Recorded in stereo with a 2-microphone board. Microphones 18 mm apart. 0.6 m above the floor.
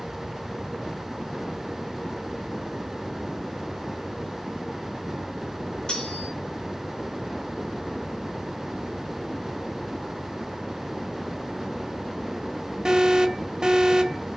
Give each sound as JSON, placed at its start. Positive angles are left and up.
{"t": 5.9, "sound": "cutlery clinking", "side_deg": 65, "distance_m": 3.5}
{"t": 12.8, "sound": "an alarm", "side_deg": -35, "distance_m": 1.6}